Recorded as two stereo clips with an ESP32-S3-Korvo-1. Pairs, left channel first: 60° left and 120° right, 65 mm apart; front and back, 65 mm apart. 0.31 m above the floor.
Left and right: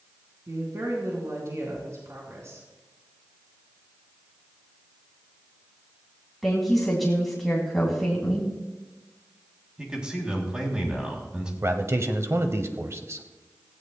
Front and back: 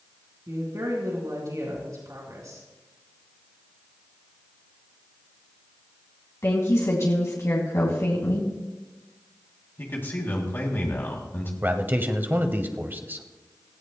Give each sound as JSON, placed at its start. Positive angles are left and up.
{"t": 0.5, "sound": "a woman speaking", "azimuth_deg": -155, "distance_m": 3.5}
{"t": 6.4, "sound": "a woman speaking", "azimuth_deg": -30, "distance_m": 2.5}
{"t": 9.8, "sound": "a man speaking", "azimuth_deg": -50, "distance_m": 2.5}
{"t": 11.6, "sound": "a man speaking", "azimuth_deg": -135, "distance_m": 1.1}